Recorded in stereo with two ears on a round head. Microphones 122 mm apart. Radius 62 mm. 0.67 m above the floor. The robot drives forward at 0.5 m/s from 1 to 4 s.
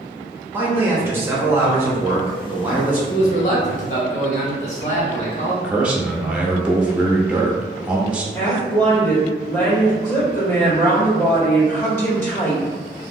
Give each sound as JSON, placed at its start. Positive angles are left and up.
{"t": 0.5, "sound": "a man speaking", "side_deg": -15, "distance_m": 0.9}
{"t": 3.1, "sound": "a man speaking", "side_deg": 55, "distance_m": 1.1}
{"t": 5.6, "sound": "a man speaking", "side_deg": -10, "distance_m": 0.5}
{"t": 8.3, "sound": "a woman speaking", "side_deg": 20, "distance_m": 1.9}